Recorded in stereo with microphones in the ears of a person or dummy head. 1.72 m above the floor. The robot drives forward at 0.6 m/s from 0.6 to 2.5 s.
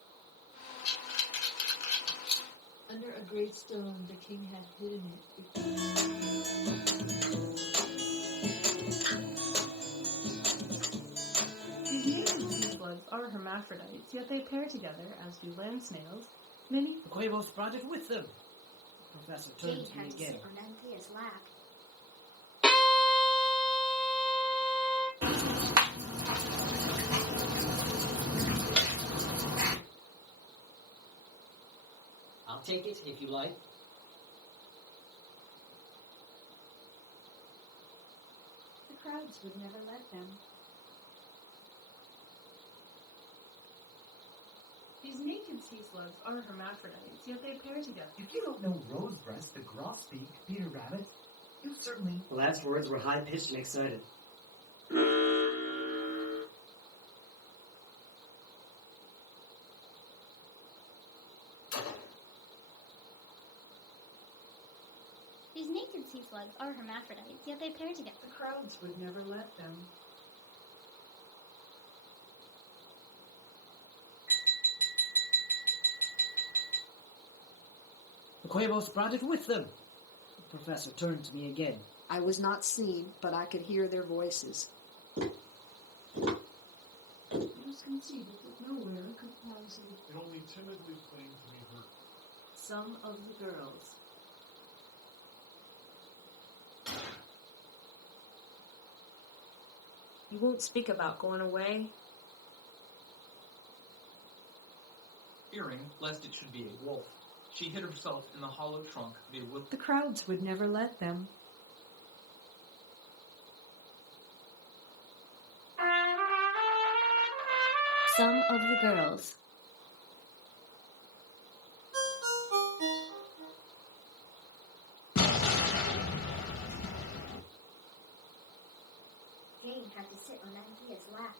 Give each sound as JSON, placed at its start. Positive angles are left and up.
{"t": 0.8, "sound": "breathing", "side_deg": 50, "distance_m": 0.6}
{"t": 2.9, "sound": "a woman speaking", "side_deg": 45, "distance_m": 1.6}
{"t": 5.5, "sound": "a guitar", "side_deg": 0, "distance_m": 1.9}
{"t": 11.9, "sound": "a woman speaking", "side_deg": -20, "distance_m": 0.7}
{"t": 17.1, "sound": "a man speaking", "side_deg": -35, "distance_m": 0.8}
{"t": 19.6, "sound": "a woman speaking", "side_deg": -60, "distance_m": 0.8}
{"t": 22.6, "sound": "a violin", "side_deg": 10, "distance_m": 0.6}
{"t": 25.2, "sound": "ticking", "side_deg": -25, "distance_m": 1.0}
{"t": 28.8, "sound": "a piano", "side_deg": 5, "distance_m": 1.4}
{"t": 32.5, "sound": "a man speaking", "side_deg": -35, "distance_m": 1.4}
{"t": 38.9, "sound": "a woman speaking", "side_deg": -15, "distance_m": 1.8}
{"t": 45.0, "sound": "a woman speaking", "side_deg": 0, "distance_m": 2.5}
{"t": 48.2, "sound": "a man speaking", "side_deg": -15, "distance_m": 3.0}
{"t": 52.3, "sound": "a man speaking", "side_deg": -45, "distance_m": 1.2}
{"t": 54.9, "sound": "an alarm", "side_deg": -20, "distance_m": 2.0}
{"t": 61.7, "sound": "a gunshot", "side_deg": 85, "distance_m": 0.8}
{"t": 65.5, "sound": "a woman speaking", "side_deg": 0, "distance_m": 0.9}
{"t": 68.2, "sound": "a woman speaking", "side_deg": -10, "distance_m": 2.5}
{"t": 74.3, "sound": "tapping", "side_deg": -15, "distance_m": 3.0}
{"t": 78.4, "sound": "a man speaking", "side_deg": 25, "distance_m": 0.5}
{"t": 82.1, "sound": "a woman speaking", "side_deg": 75, "distance_m": 0.6}
{"t": 85.2, "sound": "tapping", "side_deg": -45, "distance_m": 1.6}
{"t": 87.5, "sound": "a woman speaking", "side_deg": -40, "distance_m": 2.0}
{"t": 90.1, "sound": "a man speaking", "side_deg": -30, "distance_m": 1.8}
{"t": 92.6, "sound": "a woman speaking", "side_deg": -60, "distance_m": 0.8}
{"t": 96.9, "sound": "a gunshot", "side_deg": -5, "distance_m": 1.1}
{"t": 100.3, "sound": "a woman speaking", "side_deg": 80, "distance_m": 0.7}
{"t": 105.5, "sound": "a man speaking", "side_deg": -10, "distance_m": 1.6}
{"t": 109.7, "sound": "a woman speaking", "side_deg": -55, "distance_m": 0.6}
{"t": 115.8, "sound": "a trumpet", "side_deg": -50, "distance_m": 1.2}
{"t": 118.1, "sound": "a woman speaking", "side_deg": 60, "distance_m": 0.5}
{"t": 121.9, "sound": "a ringtone", "side_deg": -50, "distance_m": 0.8}
{"t": 125.2, "sound": "an explosion", "side_deg": 45, "distance_m": 0.9}
{"t": 129.6, "sound": "a woman speaking", "side_deg": -20, "distance_m": 2.0}